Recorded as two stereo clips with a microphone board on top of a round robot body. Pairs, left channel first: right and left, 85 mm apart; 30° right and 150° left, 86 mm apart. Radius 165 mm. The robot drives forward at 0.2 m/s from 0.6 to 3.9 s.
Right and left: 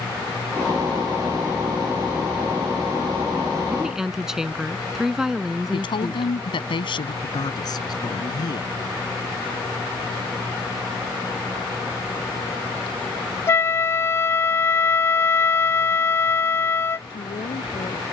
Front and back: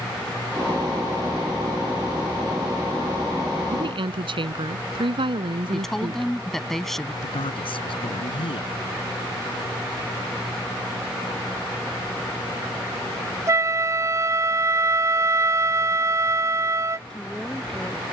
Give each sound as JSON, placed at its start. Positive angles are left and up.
{"t": 3.7, "sound": "a woman speaking", "azimuth_deg": 175}
{"t": 5.7, "sound": "a woman speaking", "azimuth_deg": -115}
{"t": 7.2, "sound": "a man speaking", "azimuth_deg": -50}
{"t": 13.5, "sound": "a flute", "azimuth_deg": -155}
{"t": 17.1, "sound": "a woman speaking", "azimuth_deg": -110}